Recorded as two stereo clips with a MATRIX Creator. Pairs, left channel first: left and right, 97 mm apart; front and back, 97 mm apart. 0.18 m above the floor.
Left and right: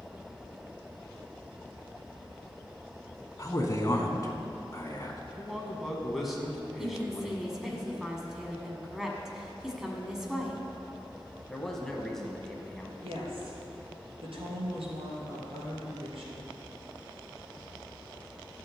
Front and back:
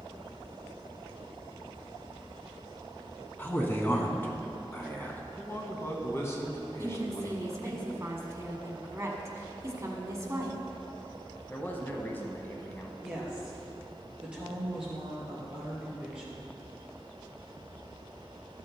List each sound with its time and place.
3.4 s a man speaking: 55° left, 1.4 m
5.4 s a man speaking: straight ahead, 1.5 m
6.8 s a woman speaking: 170° right, 1.4 m
11.5 s a man speaking: 10° left, 1.1 m
13.0 s a woman speaking: 100° right, 3 m